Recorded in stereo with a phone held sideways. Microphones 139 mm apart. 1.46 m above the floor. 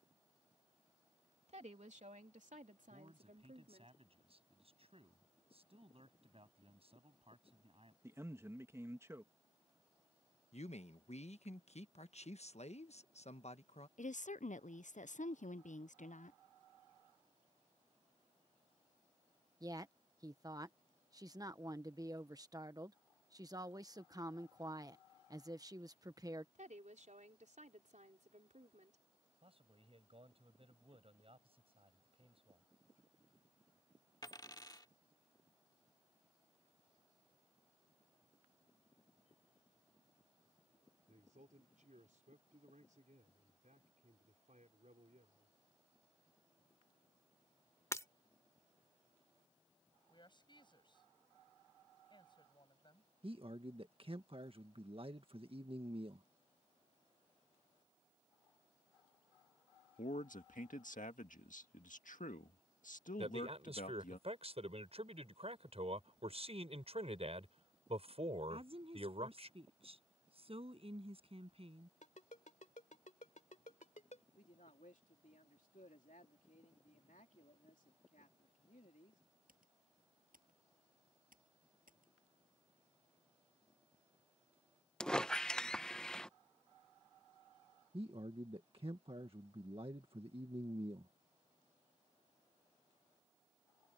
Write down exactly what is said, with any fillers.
Teddy was showing decided signs of improvement. Hordes of painted savages, it is true, still lurked about the unsettled parts of the island. The engine became choked. You mean we can keep our chief slaves? Somebody cried. It is certain, at least, that some human beings do not. Yet, he thought, she's not one to be overstartled. She's always so calm and quiet, as if she was prepared. Teddy was showing decided signs of improvement. Possibly he had gone to a bit of wood on the opposite side of the cane swamp. The exultant jeer swept through the ranks again, and back came the defiant rebel yell. We are skeezers, answered one of them. He argued that campfires would be lighted for the evening meal. Hordes of painted savages, it is true, still that the atmospheric the effects that have been attributed to Krakatoa were seen in Trinidad before As in his the eruption. First speech, so in his campaign. We do not wish to be understood as advocating the immaculateness of Catholic communities. He argued that campfires would be lighted for the evening meal.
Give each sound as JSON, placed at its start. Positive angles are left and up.
{"t": 1.5, "sound": "a woman speaking", "side_deg": -55}
{"t": 2.9, "sound": "a man speaking", "side_deg": -45}
{"t": 8.0, "sound": "a man speaking", "side_deg": -20}
{"t": 10.5, "sound": "a man speaking", "side_deg": 50}
{"t": 14.0, "sound": "a woman speaking", "side_deg": 65}
{"t": 19.6, "sound": "a woman speaking", "side_deg": -25}
{"t": 26.6, "sound": "a woman speaking", "side_deg": -60}
{"t": 29.4, "sound": "a man speaking", "side_deg": -45}
{"t": 34.2, "sound": "a dropped coin", "side_deg": 30}
{"t": 41.1, "sound": "a man speaking", "side_deg": -70}
{"t": 47.9, "sound": "breaking glass", "side_deg": 20}
{"t": 50.1, "sound": "a woman speaking", "side_deg": 35}
{"t": 53.2, "sound": "a man speaking", "side_deg": -40}
{"t": 60.0, "sound": "a man speaking", "side_deg": 70}
{"t": 63.2, "sound": "a man speaking", "side_deg": -45}
{"t": 68.5, "sound": "a woman speaking", "side_deg": -45}
{"t": 72.0, "sound": "a ringtone", "side_deg": 60}
{"t": 74.3, "sound": "a man speaking", "side_deg": 70}
{"t": 79.5, "sound": "typing on a keyboard", "side_deg": -85}
{"t": 85.0, "sound": "a squeak", "side_deg": 5}
{"t": 87.9, "sound": "a man speaking", "side_deg": -40}